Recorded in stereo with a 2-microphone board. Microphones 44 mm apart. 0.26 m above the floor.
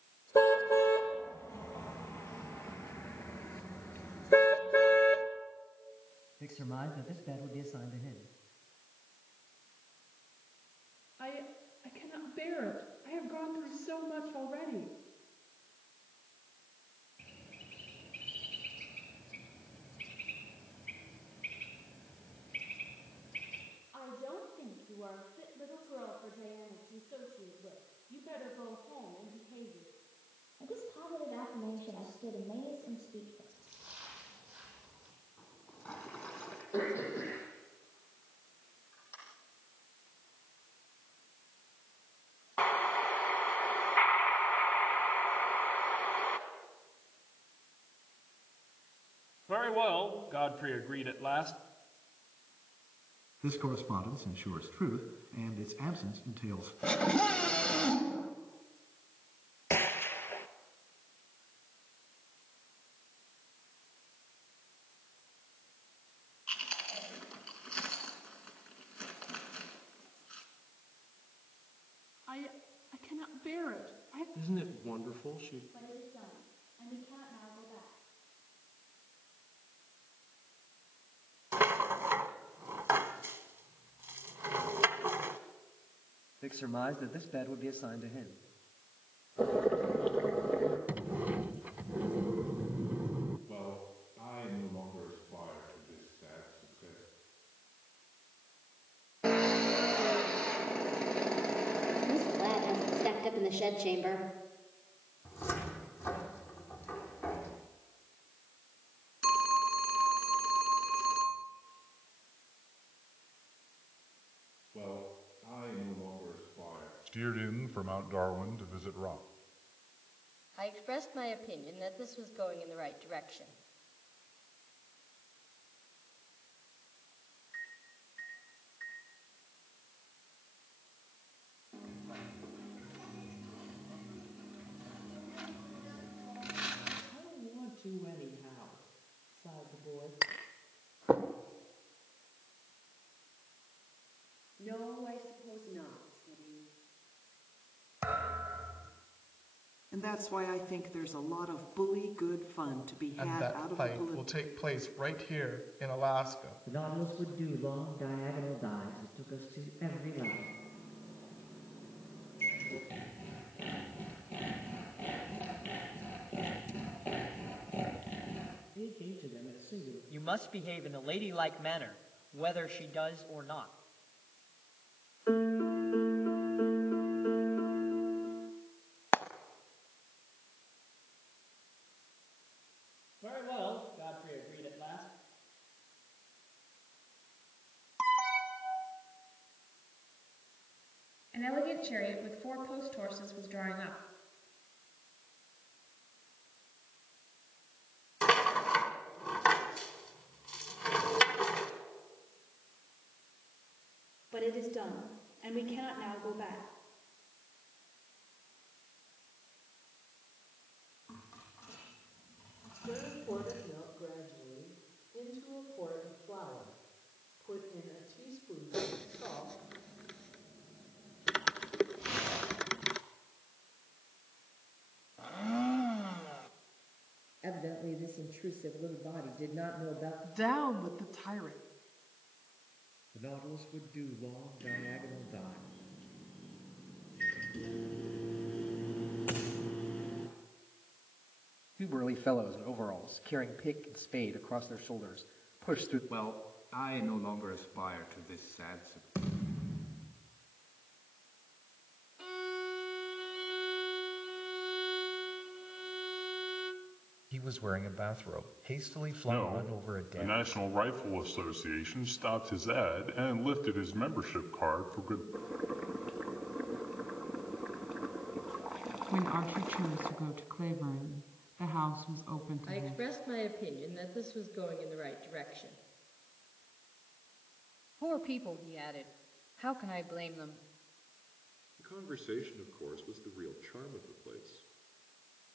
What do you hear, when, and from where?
0.3 s a car horn: 80° left, 3 m; by 5.3 s 30° left (ahead or behind), 1.5 m
6.4 s a man speaking: 15° left (ahead or behind), 1.7 m
11.2 s a woman speaking: 40° left (ahead or behind), 5 m
17.2 s a bird: 40° left (ahead or behind), 6.5 m
23.9 s a woman speaking: 65° left (ahead or behind), 7.5 m
30.6 s a woman speaking: 80° left, 8.5 m
33.5 s a splash: 20° right (ahead or behind), 8 m
35.4 s a drawer: 40° left (ahead or behind), 7 m
36.7 s throat clearing: 75° left (ahead or behind), 9 m
42.6 s an explosion: 40° left (ahead or behind), 1.5 m
49.5 s a man speaking: 20° left (ahead or behind), 1.3 m
53.4 s a man speaking: 40° right (ahead or behind), 3 m
56.8 s a scream: 25° left (ahead or behind), 1.4 m
59.7 s a gunshot: 60° left (ahead or behind), 1.3 m
66.5 s chewing: 20° left (ahead or behind), 2.5 m
72.3 s a woman speaking: 15° right (ahead or behind), 2.5 m
74.3 s a man speaking: 30° left (ahead or behind), 2.5 m
75.7 s a woman speaking: 60° left (ahead or behind), 9.5 m
81.5 s a rattle: 65° right (ahead or behind), 0.8 m
86.4 s a man speaking: 35° left (ahead or behind), 1.5 m
89.4 s boiling: 20° left (ahead or behind), 3 m
90.9 s a sliding door: 40° right (ahead or behind), 0.6 m
93.5 s a man speaking: 40° left (ahead or behind), 6.5 m
99.2 s a drill: 20° left (ahead or behind), 4.5 m
102.1 s a woman speaking: 15° right (ahead or behind), 5 m
105.2 s a cupboard door: 55° left (ahead or behind), 4 m
109.2 s a phone ringing: 25° right (ahead or behind), 1.6 m
114.7 s a man speaking: 25° left (ahead or behind), 6 m
117.1 s a man speaking: 20° right (ahead or behind), 1.1 m
120.6 s a woman speaking: 5° right (ahead or behind), 1.3 m
127.5 s a microwave: 30° left (ahead or behind), 3 m
131.7 s a dropped coin: 15° right (ahead or behind), 4 m
137.1 s a woman speaking: 75° left (ahead or behind), 6 m
140.2 s tapping: 40° right (ahead or behind), 1.8 m
144.6 s a woman speaking: 60° left (ahead or behind), 5.5 m
148.0 s a thud: 35° right (ahead or behind), 3 m
149.9 s a woman speaking: 50° left (ahead or behind), 2.5 m
153.2 s a woman speaking: 15° left (ahead or behind), 1.5 m
156.7 s a man speaking: 50° left (ahead or behind), 3.5 m
160.2 s a microwave: 60° left (ahead or behind), 6.5 m
162.9 s sawing: 35° left (ahead or behind), 7.5 m
168.8 s a man speaking: 70° left (ahead or behind), 4.5 m
170.1 s a woman speaking: 20° left (ahead or behind), 1.1 m
175.3 s a piano: 70° left (ahead or behind), 1.6 m
179.1 s frying: 55° left (ahead or behind), 0.7 m
183.2 s a man speaking: 65° left (ahead or behind), 6.5 m
188.0 s an alarm: 20° right (ahead or behind), 1.5 m
191.3 s a woman speaking: 35° left (ahead or behind), 5 m
198.2 s a rattle: 25° left (ahead or behind), 1.6 m
204.3 s a woman speaking: 20° right (ahead or behind), 5.5 m
211.1 s a rattle: 85° left, 9 m
212.7 s a woman speaking: 55° left (ahead or behind), 9.5 m
218.7 s typing on a keyboard: 15° left (ahead or behind), 0.5 m
222.0 s tearing paper: 10° left (ahead or behind), 9 m
225.2 s a blender: 20° left (ahead or behind), 1.0 m
227.4 s a woman speaking: 40° right (ahead or behind), 5 m
230.2 s a woman speaking: centre (ahead or behind), 1.9 m
233.1 s a man speaking: 30° left (ahead or behind), 5 m
234.6 s a microwave: 30° left (ahead or behind), 4.5 m
239.3 s a dropped coin: 45° left (ahead or behind), 5 m
241.8 s a man speaking: 35° left (ahead or behind), 1.2 m
246.1 s a man speaking: 60° left (ahead or behind), 2 m
249.2 s a thud: 60° left (ahead or behind), 4 m
252.2 s a violin: 10° right (ahead or behind), 0.9 m
257.3 s a man speaking: 25° right (ahead or behind), 1.0 m
259.3 s a man speaking: 15° right (ahead or behind), 1.3 m
265.3 s boiling: 5° right (ahead or behind), 1.8 m
269.1 s a woman speaking: 40° right (ahead or behind), 2.5 m
272.7 s a woman speaking: 20° left (ahead or behind), 4 m
278.0 s a woman speaking: 10° left (ahead or behind), 1.3 m
281.8 s a man speaking: 20° right (ahead or behind), 3 m